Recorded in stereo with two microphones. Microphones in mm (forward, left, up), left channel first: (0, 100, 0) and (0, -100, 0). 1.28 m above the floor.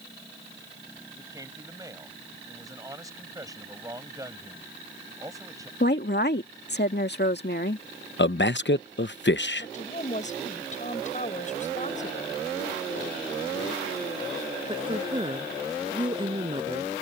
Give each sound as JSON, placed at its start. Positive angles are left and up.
{"t": 1.2, "sound": "a man speaking", "side_deg": -15}
{"t": 5.8, "sound": "a woman speaking", "side_deg": 55}
{"t": 8.2, "sound": "a man speaking", "side_deg": 60}
{"t": 9.6, "sound": "a woman speaking", "side_deg": 35}
{"t": 14.7, "sound": "a woman speaking", "side_deg": -25}